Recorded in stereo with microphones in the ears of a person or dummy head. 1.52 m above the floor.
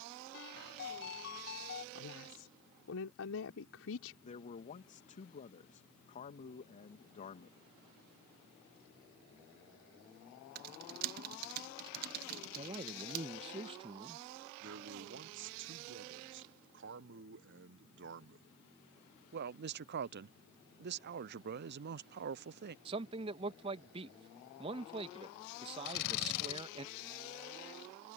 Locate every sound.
0.3 s a ringtone: 60° left (ahead or behind)
1.9 s a woman speaking: 80° left
4.2 s a man speaking: 40° left (ahead or behind)
10.6 s typing on a keyboard: 50° right (ahead or behind)
12.6 s a man speaking: 30° right (ahead or behind)
14.6 s a man speaking: 65° right (ahead or behind)
19.3 s a man speaking: 60° right (ahead or behind)
22.9 s a man speaking: 30° right (ahead or behind)
25.9 s a drill: 65° left (ahead or behind)